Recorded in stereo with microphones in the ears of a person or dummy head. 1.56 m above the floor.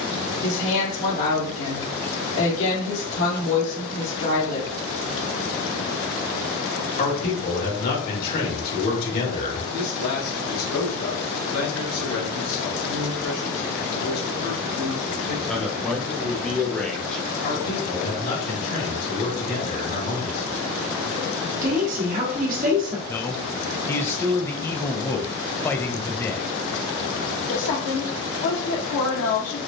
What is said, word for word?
His hands went out again, and again his tongue moistened his dry lip. Our people have not been trained to work together. This last we spoke about, Lazarus arrested himself in the presence of an appointment would be arranged. Our people have not been trained to work together in our homes. Daisy, how can you say so? No, he is still in the evil wood, fighting the dead. Just a second. What if McCoy and Al should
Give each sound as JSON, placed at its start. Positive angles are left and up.
{"t": 0.4, "sound": "a woman speaking", "side_deg": 65, "distance_m": 1.9}
{"t": 7.0, "sound": "a man speaking", "side_deg": 55, "distance_m": 1.8}
{"t": 9.7, "sound": "a man speaking", "side_deg": 90, "distance_m": 2.0}
{"t": 15.5, "sound": "a man speaking", "side_deg": 5, "distance_m": 0.6}
{"t": 17.4, "sound": "a man speaking", "side_deg": 45, "distance_m": 1.9}
{"t": 21.6, "sound": "a woman speaking", "side_deg": -50, "distance_m": 1.6}
{"t": 23.1, "sound": "a man speaking", "side_deg": 10, "distance_m": 0.6}
{"t": 27.5, "sound": "a woman speaking", "side_deg": 70, "distance_m": 1.1}